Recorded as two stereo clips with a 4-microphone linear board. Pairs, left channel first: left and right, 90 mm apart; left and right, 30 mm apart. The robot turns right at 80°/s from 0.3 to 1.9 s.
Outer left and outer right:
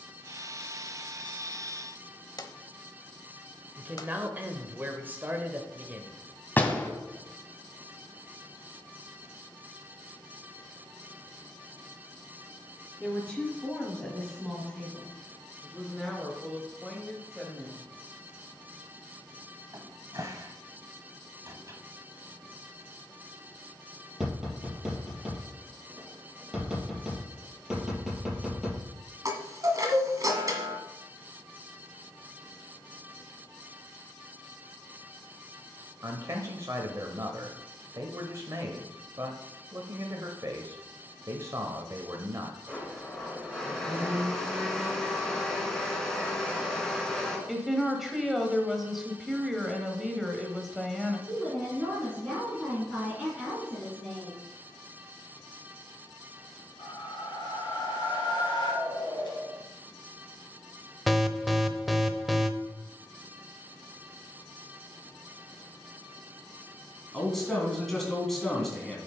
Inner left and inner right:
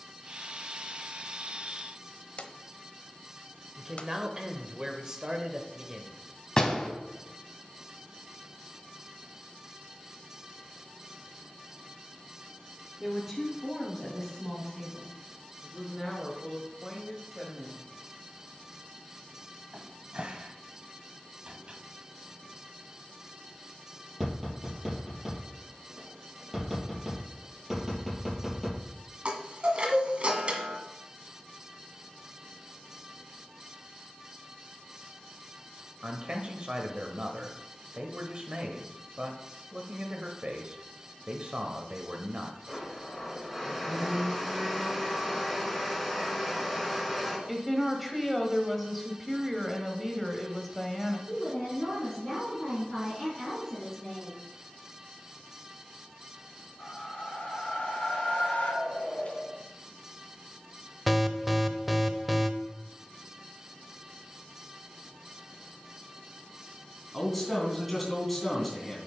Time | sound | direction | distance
2.4 | a drawer | 45° left (ahead or behind) | 0.9 m
3.8 | a man speaking | 20° right (ahead or behind) | 1.2 m
6.6 | a door slam | 20° left (ahead or behind) | 2.0 m
13.0 | a woman speaking | 5° left (ahead or behind) | 2 m
15.6 | a woman speaking | centre (ahead or behind) | 1.8 m
19.7 | a cupboard door | 40° right (ahead or behind) | 1.1 m
24.2 | tapping | 5° right (ahead or behind) | 5.5 m
29.2 | a chime | 40° right (ahead or behind) | 1.6 m
36.0 | a man speaking | 35° right (ahead or behind) | 1.0 m
42.7 | a blender | 5° left (ahead or behind) | 3 m
47.5 | a woman speaking | centre (ahead or behind) | 1.4 m
51.3 | a woman speaking | centre (ahead or behind) | 4 m
56.8 | a whoosh | 60° left (ahead or behind) | 3.5 m
61.1 | an alarm | centre (ahead or behind) | 0.8 m
67.1 | a man speaking | 5° left (ahead or behind) | 2.5 m